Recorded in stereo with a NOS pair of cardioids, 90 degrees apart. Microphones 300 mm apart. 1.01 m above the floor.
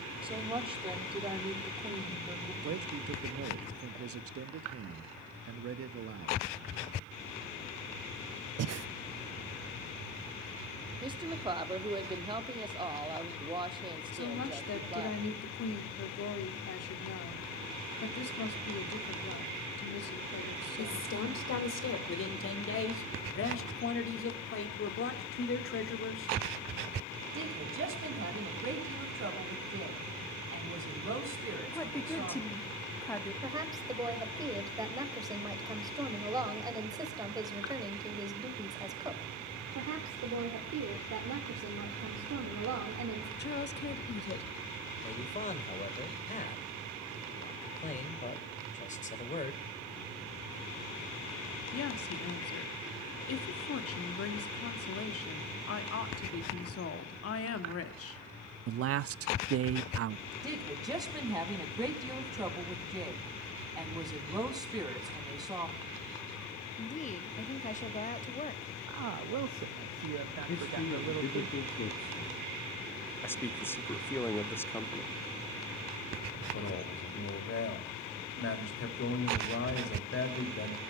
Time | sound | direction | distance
0.2 | a woman speaking | 15° right | 6 m
2.6 | a man speaking | 50° right | 1.1 m
8.6 | breathing | 55° right | 0.7 m
11.0 | a woman speaking | 15° right | 2 m
14.1 | a woman speaking | 55° left | 2.5 m
20.8 | a woman speaking | 60° left | 3.5 m
22.1 | a man speaking | 45° left | 3.5 m
27.3 | a woman speaking | 40° right | 5 m
31.7 | a woman speaking | 5° left | 1.6 m
33.4 | a woman speaking | 10° right | 4 m
39.8 | a woman speaking | 65° right | 2.5 m
43.4 | a woman speaking | 35° left | 1.4 m
45.0 | a man speaking | 25° left | 3.5 m
51.7 | a woman speaking | 50° left | 2 m
58.7 | a man speaking | 50° right | 0.6 m
60.4 | a woman speaking | 10° right | 5.5 m
66.8 | a woman speaking | 25° left | 1.4 m
68.9 | a man speaking | 70° right | 1.0 m
70.5 | a man speaking | 40° left | 1.3 m
73.2 | a man speaking | 10° left | 0.6 m
76.5 | a man speaking | 45° left | 4 m